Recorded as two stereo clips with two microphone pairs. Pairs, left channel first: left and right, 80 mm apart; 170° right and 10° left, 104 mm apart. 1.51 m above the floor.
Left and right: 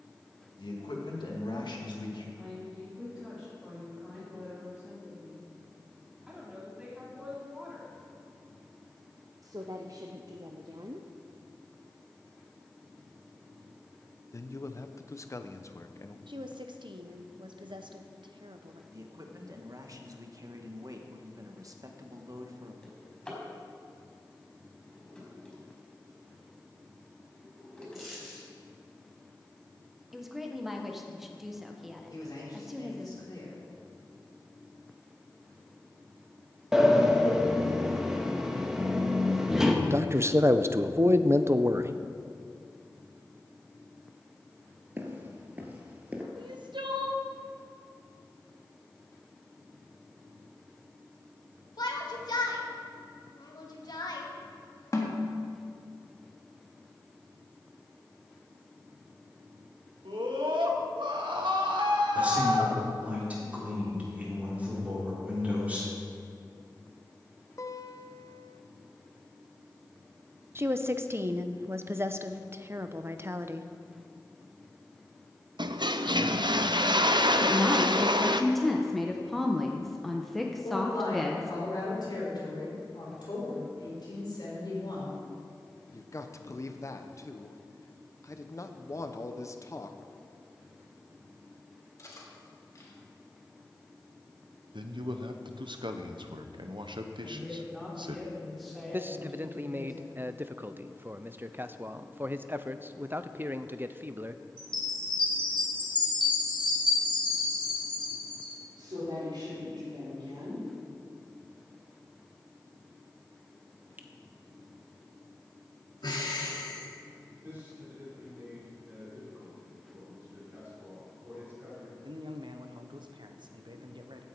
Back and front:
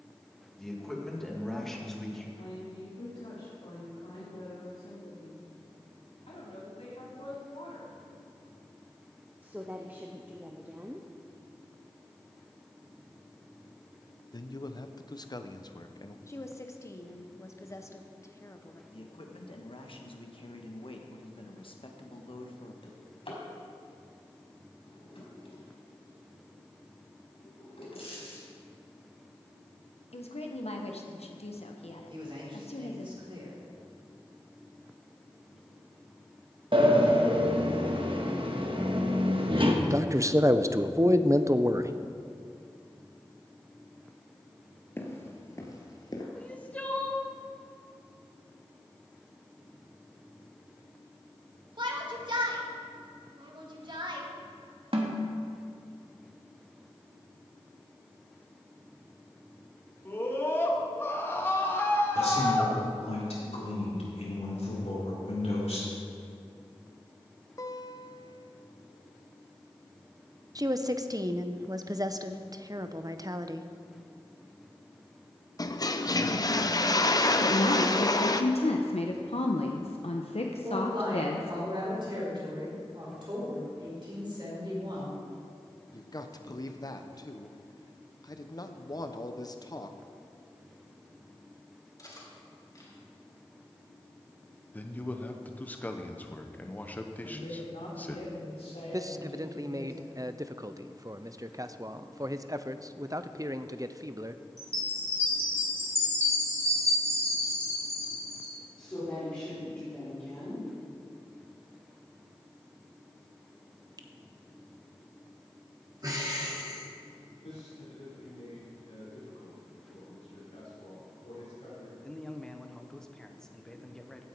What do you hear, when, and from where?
0.6 s a man speaking: 105° left, 2 m
2.4 s a woman speaking: 175° right, 2.5 m
6.3 s a woman speaking: 170° right, 3 m
9.4 s a woman speaking: 60° right, 0.7 m
14.3 s a man speaking: 140° left, 0.7 m
16.3 s a woman speaking: 105° right, 1.0 m
18.9 s a man speaking: 135° right, 1.3 m
22.8 s a drawer: 165° left, 5 m
27.9 s a dropped coin: straight behind, 4 m
30.1 s a woman speaking: straight behind, 1.3 m
32.1 s a man speaking: 50° left, 3.5 m
36.7 s a sliding door: 15° right, 1.2 m
39.8 s a man speaking: 45° right, 0.6 m
45.0 s footsteps: 115° right, 1.7 m; by 46.2 s 155° right, 1.9 m
46.4 s crying: 90° right, 1.1 m
51.8 s a shout: 55° left, 2 m
54.9 s a snare drum: 40° left, 1.8 m
60.0 s a scream: 100° right, 2 m
62.1 s a man speaking: 165° right, 4 m
67.6 s a guitar: 135° left, 0.7 m
70.5 s a woman speaking: 40° right, 0.7 m
75.6 s a toilet flushing: 115° right, 0.6 m
77.4 s a woman speaking: 175° left, 0.9 m
80.6 s a woman speaking: 55° left, 4.5 m
85.9 s a man speaking: 140° left, 0.9 m
92.0 s cutlery clinking: 135° left, 3 m
94.7 s a man speaking: 95° right, 1.0 m
97.2 s a man speaking: straight behind, 5.5 m
98.9 s a man speaking: 35° right, 0.5 m
104.6 s a chime: 75° left, 3.5 m
108.8 s a woman speaking: 90° right, 5 m
114.0 s a finger snap: 35° right, 0.9 m
116.0 s breathing: 65° left, 2.5 m
117.4 s a man speaking: 160° right, 5 m
122.0 s a man speaking: 85° right, 0.9 m